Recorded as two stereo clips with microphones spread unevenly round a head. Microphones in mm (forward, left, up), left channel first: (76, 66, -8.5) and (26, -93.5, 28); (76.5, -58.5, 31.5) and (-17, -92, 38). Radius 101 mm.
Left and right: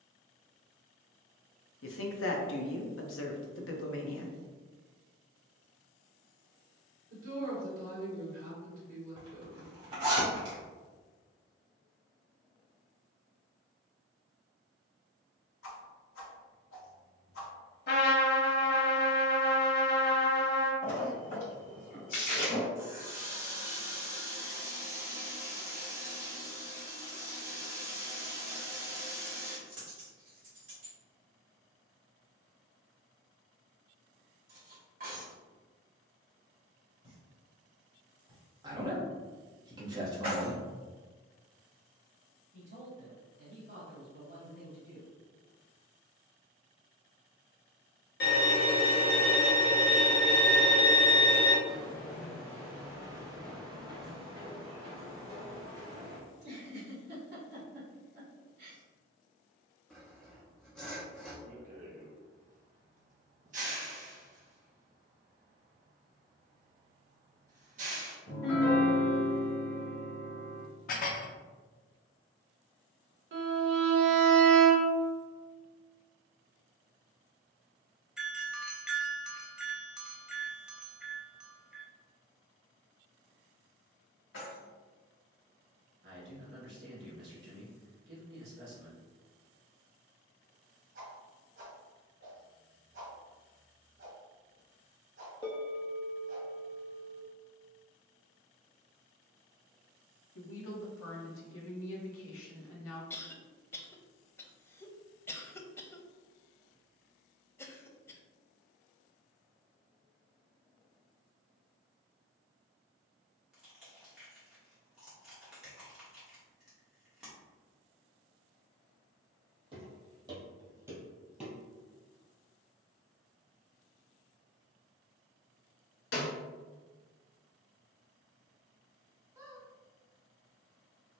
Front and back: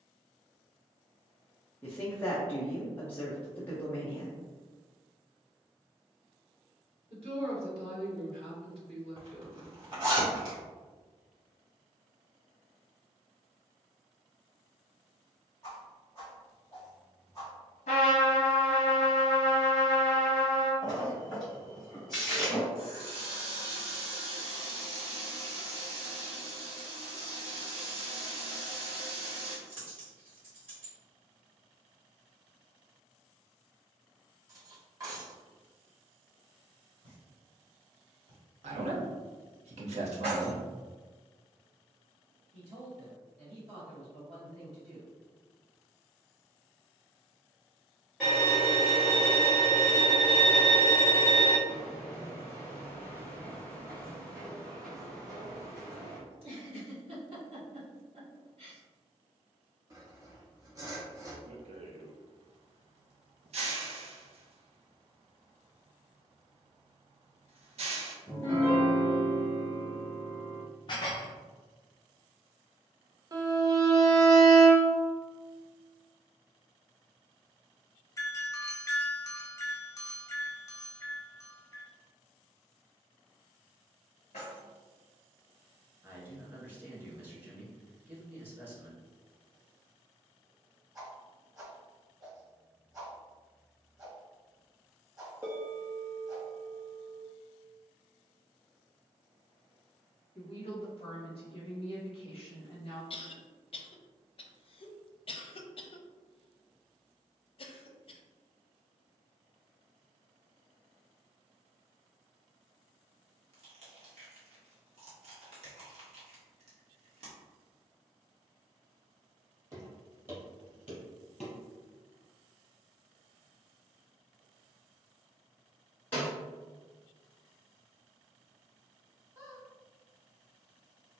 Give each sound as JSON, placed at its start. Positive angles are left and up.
{"t": 1.8, "sound": "a woman speaking", "azimuth_deg": 100, "distance_m": 0.7}
{"t": 7.1, "sound": "a woman speaking", "azimuth_deg": -140, "distance_m": 1.9}
{"t": 9.2, "sound": "a zipper", "azimuth_deg": -140, "distance_m": 1.8}
{"t": 15.6, "sound": "a whoosh", "azimuth_deg": 100, "distance_m": 0.7}
{"t": 17.9, "sound": "a trumpet", "azimuth_deg": 45, "distance_m": 1.2}
{"t": 20.8, "sound": "a splash", "azimuth_deg": 110, "distance_m": 1.4}
{"t": 22.8, "sound": "a running tap", "azimuth_deg": -175, "distance_m": 0.9}
{"t": 29.7, "sound": "a dropped coin", "azimuth_deg": -150, "distance_m": 1.7}
{"t": 34.5, "sound": "cutlery clinking", "azimuth_deg": -115, "distance_m": 1.4}
{"t": 37.0, "sound": "a pop", "azimuth_deg": -150, "distance_m": 1.9}
{"t": 38.6, "sound": "a man speaking", "azimuth_deg": -170, "distance_m": 0.7}
{"t": 40.2, "sound": "keys jangling", "azimuth_deg": -150, "distance_m": 1.8}
{"t": 42.5, "sound": "a man speaking", "azimuth_deg": -145, "distance_m": 2.0}
{"t": 48.2, "sound": "a violin", "azimuth_deg": 105, "distance_m": 1.2}
{"t": 51.7, "sound": "footsteps", "azimuth_deg": 155, "distance_m": 1.5}
{"t": 56.3, "sound": "a giggle", "azimuth_deg": -140, "distance_m": 1.7}
{"t": 59.9, "sound": "sawing", "azimuth_deg": 180, "distance_m": 0.5}
{"t": 61.5, "sound": "a rattle", "azimuth_deg": -165, "distance_m": 0.6}
{"t": 68.3, "sound": "a piano", "azimuth_deg": 115, "distance_m": 1.4}
{"t": 70.9, "sound": "dishes clattering", "azimuth_deg": 50, "distance_m": 0.5}
{"t": 73.3, "sound": "a violin", "azimuth_deg": -105, "distance_m": 0.8}
{"t": 78.2, "sound": "a doorbell", "azimuth_deg": -5, "distance_m": 0.8}
{"t": 84.3, "sound": "keys jangling", "azimuth_deg": 70, "distance_m": 1.6}
{"t": 86.0, "sound": "a man speaking", "azimuth_deg": -100, "distance_m": 1.8}
{"t": 91.0, "sound": "a whoosh", "azimuth_deg": -105, "distance_m": 1.5}
{"t": 95.4, "sound": "a bell", "azimuth_deg": 130, "distance_m": 0.7}
{"t": 100.3, "sound": "a woman speaking", "azimuth_deg": 85, "distance_m": 0.9}
{"t": 103.1, "sound": "a cough", "azimuth_deg": 5, "distance_m": 0.6}
{"t": 113.5, "sound": "crushing", "azimuth_deg": 165, "distance_m": 0.8}
{"t": 119.7, "sound": "footsteps", "azimuth_deg": -120, "distance_m": 1.9}
{"t": 126.1, "sound": "a snare drum", "azimuth_deg": 100, "distance_m": 1.0}
{"t": 129.3, "sound": "a squeak", "azimuth_deg": -130, "distance_m": 0.7}